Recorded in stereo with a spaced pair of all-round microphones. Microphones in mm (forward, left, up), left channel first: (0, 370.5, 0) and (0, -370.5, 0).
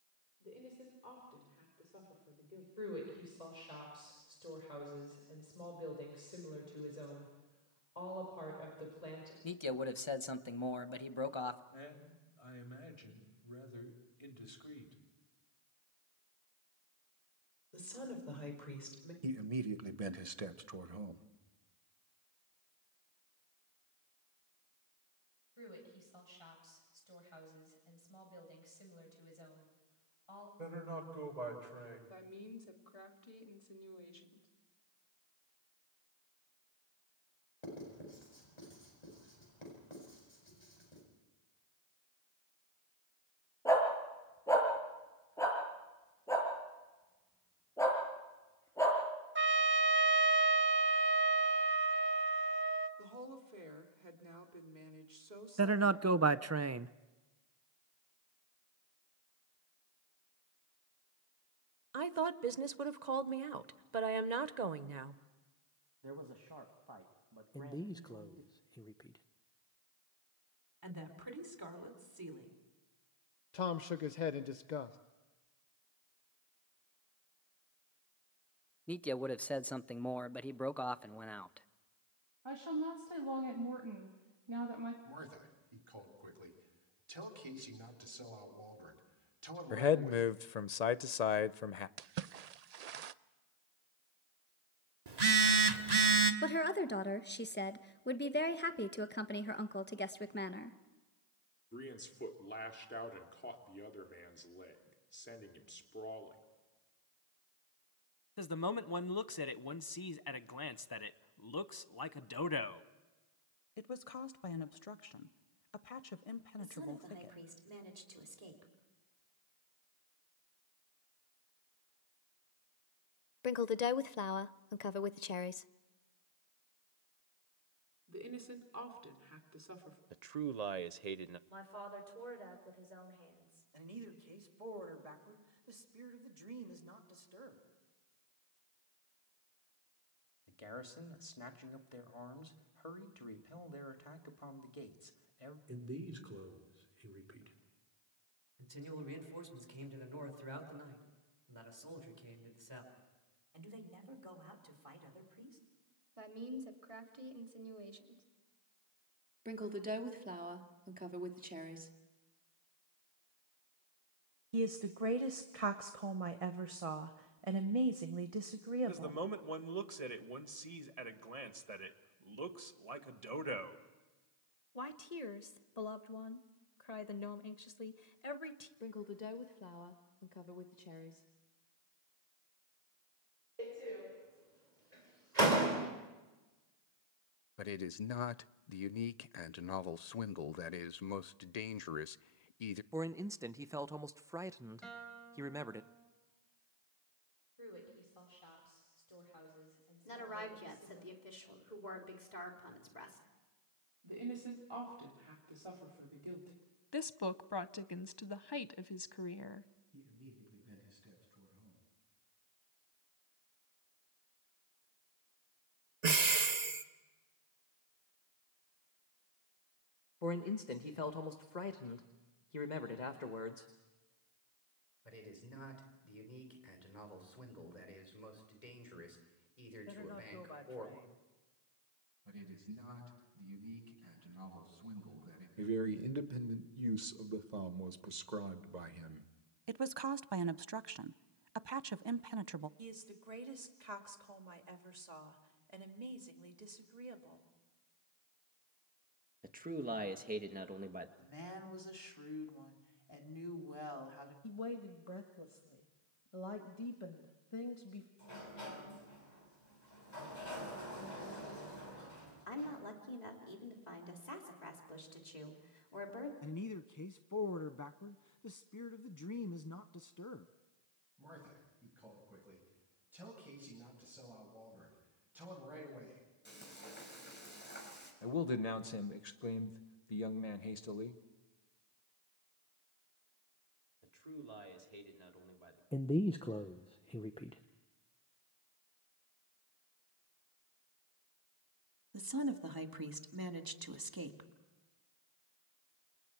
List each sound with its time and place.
0.4 s a woman speaking: 85° left, 5 m
2.8 s a woman speaking: 60° left (ahead or behind), 5 m
9.4 s a man speaking: 40° left (ahead or behind), 1.1 m
11.7 s a man speaking: 50° left (ahead or behind), 3.5 m
17.7 s a woman speaking: 85° left, 6 m
19.2 s a man speaking: 55° right (ahead or behind), 1.3 m
25.6 s a woman speaking: 40° left (ahead or behind), 8.5 m
30.6 s a man speaking: 70° right (ahead or behind), 6.5 m
32.1 s a woman speaking: 55° left (ahead or behind), 3 m
37.6 s writing: 70° left (ahead or behind), 7 m
43.6 s a dog barking: 5° left (ahead or behind), 7 m
49.4 s a trumpet: 15° right (ahead or behind), 1.0 m
53.0 s a woman speaking: 90° right, 3 m
55.6 s a man speaking: 25° right (ahead or behind), 0.6 m
61.9 s a woman speaking: 70° right (ahead or behind), 1.2 m
66.0 s a man speaking: 35° right (ahead or behind), 1.8 m
67.5 s a man speaking: 5° left (ahead or behind), 0.8 m
70.8 s a woman speaking: 30° right (ahead or behind), 3.5 m
73.5 s a man speaking: 80° left, 0.8 m
78.9 s a man speaking: centre (ahead or behind), 0.5 m
82.5 s a woman speaking: 40° right (ahead or behind), 2.5 m
85.0 s a man speaking: 45° right (ahead or behind), 3.5 m
89.7 s a man speaking: 65° left (ahead or behind), 0.7 m
92.0 s a splash: 65° right (ahead or behind), 0.6 m
95.1 s a phone buzzing: 65° right (ahead or behind), 1.5 m
96.4 s a woman speaking: 15° left (ahead or behind), 1.2 m
101.7 s a man speaking: 15° left (ahead or behind), 2.5 m
108.4 s a man speaking: 30° left (ahead or behind), 0.8 m
113.8 s a woman speaking: 55° left (ahead or behind), 0.8 m
116.6 s a woman speaking: 60° right (ahead or behind), 3 m
123.4 s a woman speaking: 65° left (ahead or behind), 0.7 m
128.1 s a woman speaking: 20° right (ahead or behind), 3 m
130.1 s a man speaking: 65° right (ahead or behind), 0.8 m
131.5 s a woman speaking: 85° right, 5.5 m
133.7 s a man speaking: 55° right (ahead or behind), 3 m
140.5 s a man speaking: 50° left (ahead or behind), 2 m
145.7 s a man speaking: 20° right (ahead or behind), 4 m
148.6 s a man speaking: 35° right (ahead or behind), 4.5 m
153.5 s a man speaking: 50° right (ahead or behind), 4 m
156.2 s a woman speaking: 50° right (ahead or behind), 2.5 m
159.4 s a woman speaking: 10° right (ahead or behind), 2 m
164.5 s a woman speaking: 55° right (ahead or behind), 1.1 m
168.9 s a man speaking: 55° right (ahead or behind), 1.7 m
174.8 s a woman speaking: 60° left (ahead or behind), 1.3 m
178.8 s a woman speaking: 70° left (ahead or behind), 1.4 m
183.6 s a door slam: 65° right (ahead or behind), 4 m
187.6 s a man speaking: 65° left (ahead or behind), 0.6 m
192.9 s a man speaking: 5° right (ahead or behind), 0.5 m
194.8 s a guitar: centre (ahead or behind), 5.5 m
197.6 s a woman speaking: 50° left (ahead or behind), 4 m
200.1 s a woman speaking: 80° left, 4 m
204.0 s a woman speaking: 45° right (ahead or behind), 3.5 m
206.9 s a woman speaking: 35° left (ahead or behind), 0.8 m
209.9 s a man speaking: 20° right (ahead or behind), 9.5 m
216.0 s breathing: 65° right (ahead or behind), 1.3 m
220.2 s a man speaking: 80° left, 1.3 m
225.1 s a man speaking: 85° left, 4 m
229.9 s a man speaking: 65° left (ahead or behind), 1.7 m
232.2 s a man speaking: 55° right (ahead or behind), 9 m
235.6 s a man speaking: 75° right (ahead or behind), 1.7 m
239.7 s a woman speaking: 40° right (ahead or behind), 0.6 m
242.8 s a woman speaking: 65° right (ahead or behind), 2.5 m
249.4 s a man speaking: 10° right (ahead or behind), 1.8 m
251.2 s a woman speaking: 35° left (ahead or behind), 3.5 m
254.4 s a woman speaking: 45° left (ahead or behind), 1.6 m
258.2 s a sliding door: 80° left, 6 m
262.5 s a woman speaking: 70° left (ahead or behind), 3 m
266.4 s a man speaking: 25° left (ahead or behind), 0.7 m
271.2 s a man speaking: 5° right (ahead or behind), 9 m
276.4 s frying: 15° left (ahead or behind), 6.5 m
278.2 s a man speaking: 60° left (ahead or behind), 1.1 m
284.0 s a man speaking: 65° right (ahead or behind), 3 m
285.9 s a man speaking: 10° left (ahead or behind), 0.8 m
292.1 s a woman speaking: 30° right (ahead or behind), 1.9 m